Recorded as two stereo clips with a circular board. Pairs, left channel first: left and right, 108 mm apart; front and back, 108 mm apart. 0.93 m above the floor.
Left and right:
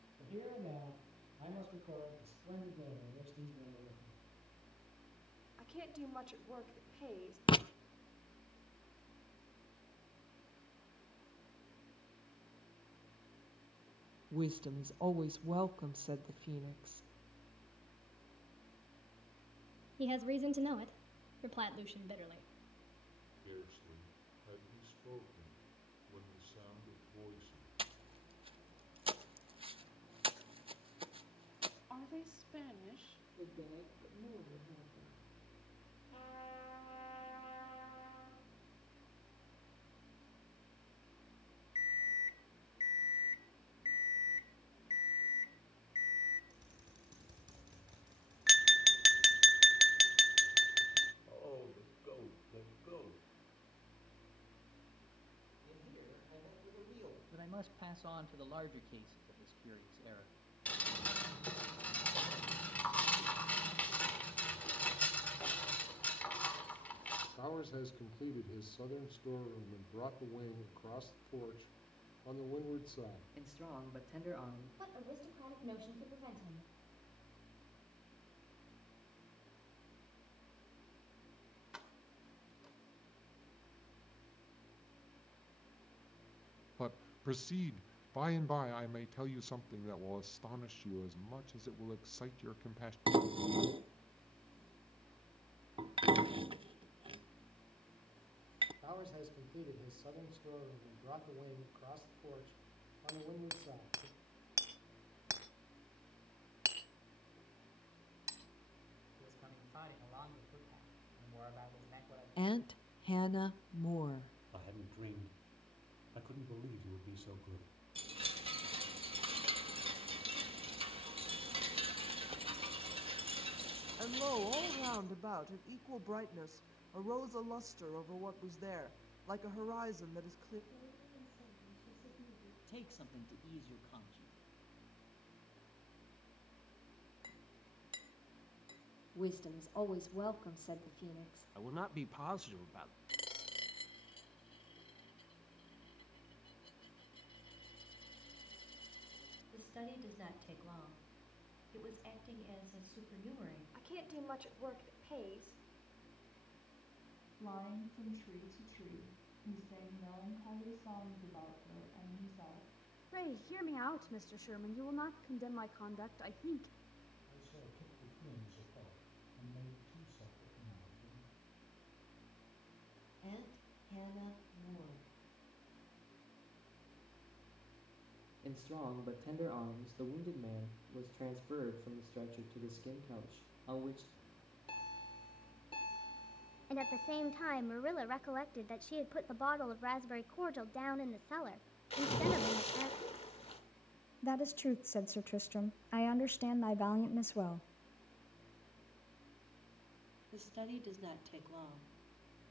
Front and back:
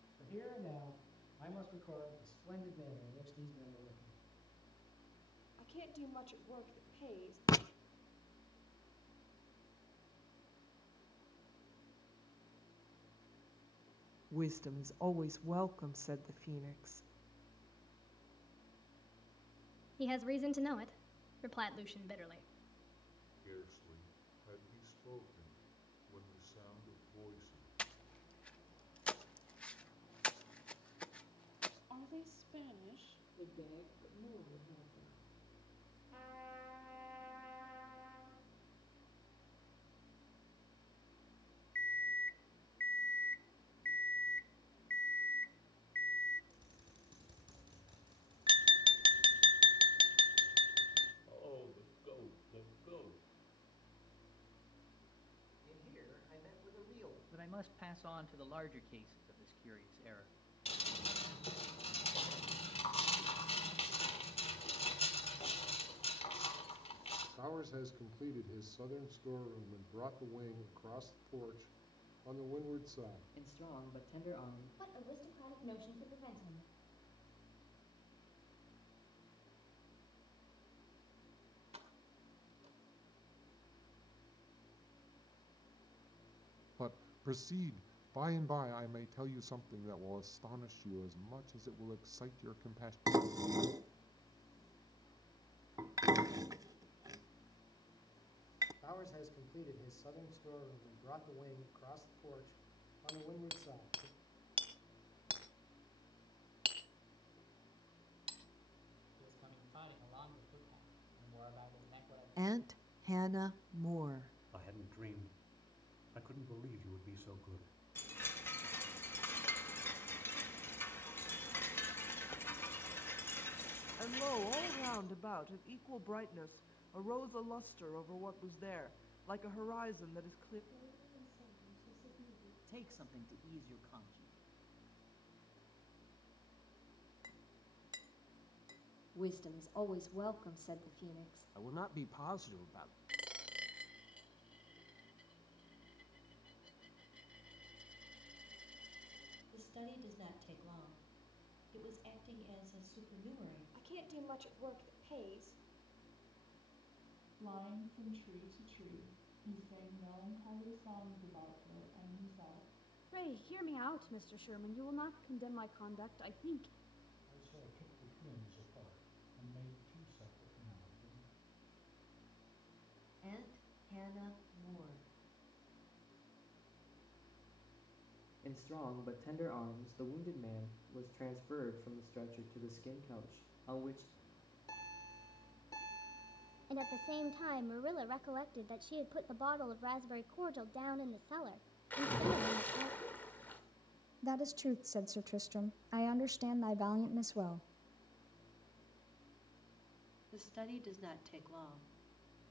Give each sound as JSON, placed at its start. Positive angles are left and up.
{"t": 0.2, "sound": "a man speaking", "azimuth_deg": -70, "distance_m": 8.0}
{"t": 5.6, "sound": "a woman speaking", "azimuth_deg": -10, "distance_m": 2.5}
{"t": 7.5, "sound": "writing", "azimuth_deg": 55, "distance_m": 0.5}
{"t": 14.3, "sound": "a woman speaking", "azimuth_deg": -115, "distance_m": 0.8}
{"t": 20.0, "sound": "a woman speaking", "azimuth_deg": -95, "distance_m": 1.4}
{"t": 23.4, "sound": "a man speaking", "azimuth_deg": -55, "distance_m": 3.0}
{"t": 27.8, "sound": "breathing", "azimuth_deg": -75, "distance_m": 0.7}
{"t": 31.9, "sound": "a woman speaking", "azimuth_deg": -170, "distance_m": 2.0}
{"t": 33.4, "sound": "a woman speaking", "azimuth_deg": -35, "distance_m": 8.5}
{"t": 36.1, "sound": "a trumpet", "azimuth_deg": 105, "distance_m": 4.5}
{"t": 41.8, "sound": "an alarm clock", "azimuth_deg": 75, "distance_m": 0.6}
{"t": 46.5, "sound": "typing on a keyboard", "azimuth_deg": -140, "distance_m": 7.5}
{"t": 48.5, "sound": "tapping", "azimuth_deg": -175, "distance_m": 0.7}
{"t": 51.3, "sound": "a man speaking", "azimuth_deg": 25, "distance_m": 4.0}
{"t": 55.6, "sound": "a man speaking", "azimuth_deg": -100, "distance_m": 4.0}
{"t": 57.3, "sound": "a man speaking", "azimuth_deg": -105, "distance_m": 1.1}
{"t": 60.6, "sound": "dripping", "azimuth_deg": 15, "distance_m": 3.5}
{"t": 67.4, "sound": "a man speaking", "azimuth_deg": 130, "distance_m": 1.7}
{"t": 73.3, "sound": "a man speaking", "azimuth_deg": -5, "distance_m": 1.6}
{"t": 74.8, "sound": "a woman speaking", "azimuth_deg": -45, "distance_m": 4.5}
{"t": 81.7, "sound": "keys jangling", "azimuth_deg": -175, "distance_m": 2.5}
{"t": 86.8, "sound": "a man speaking", "azimuth_deg": 175, "distance_m": 0.7}
{"t": 93.1, "sound": "dishes clattering", "azimuth_deg": -125, "distance_m": 0.5}
{"t": 98.8, "sound": "a man speaking", "azimuth_deg": -55, "distance_m": 3.0}
{"t": 103.1, "sound": "hammering", "azimuth_deg": -150, "distance_m": 2.5}
{"t": 109.2, "sound": "a man speaking", "azimuth_deg": -150, "distance_m": 4.0}
{"t": 112.4, "sound": "a woman speaking", "azimuth_deg": 125, "distance_m": 0.6}
{"t": 114.5, "sound": "a man speaking", "azimuth_deg": -115, "distance_m": 2.5}
{"t": 118.0, "sound": "a chime", "azimuth_deg": -65, "distance_m": 1.2}
{"t": 124.0, "sound": "a woman speaking", "azimuth_deg": -60, "distance_m": 0.8}
{"t": 130.7, "sound": "a woman speaking", "azimuth_deg": 120, "distance_m": 6.0}
{"t": 132.7, "sound": "a man speaking", "azimuth_deg": 115, "distance_m": 1.3}
{"t": 137.2, "sound": "a clink", "azimuth_deg": -130, "distance_m": 1.0}
{"t": 139.2, "sound": "a woman speaking", "azimuth_deg": 45, "distance_m": 1.5}
{"t": 141.6, "sound": "a man speaking", "azimuth_deg": -10, "distance_m": 0.6}
{"t": 143.1, "sound": "a dropped coin", "azimuth_deg": 105, "distance_m": 0.9}
{"t": 149.5, "sound": "a woman speaking", "azimuth_deg": -165, "distance_m": 5.5}
{"t": 153.7, "sound": "a woman speaking", "azimuth_deg": -170, "distance_m": 2.5}
{"t": 157.4, "sound": "a woman speaking", "azimuth_deg": 150, "distance_m": 7.5}
{"t": 163.1, "sound": "a woman speaking", "azimuth_deg": 35, "distance_m": 1.3}
{"t": 167.3, "sound": "a man speaking", "azimuth_deg": 100, "distance_m": 4.5}
{"t": 173.2, "sound": "a woman speaking", "azimuth_deg": 100, "distance_m": 5.0}
{"t": 178.4, "sound": "a man speaking", "azimuth_deg": -60, "distance_m": 1.7}
{"t": 184.1, "sound": "a bell", "azimuth_deg": 55, "distance_m": 6.5}
{"t": 186.7, "sound": "a woman speaking", "azimuth_deg": 165, "distance_m": 0.6}
{"t": 191.9, "sound": "a splash", "azimuth_deg": 75, "distance_m": 2.0}
{"t": 194.2, "sound": "a woman speaking", "azimuth_deg": 150, "distance_m": 0.7}
{"t": 200.3, "sound": "a woman speaking", "azimuth_deg": -100, "distance_m": 2.0}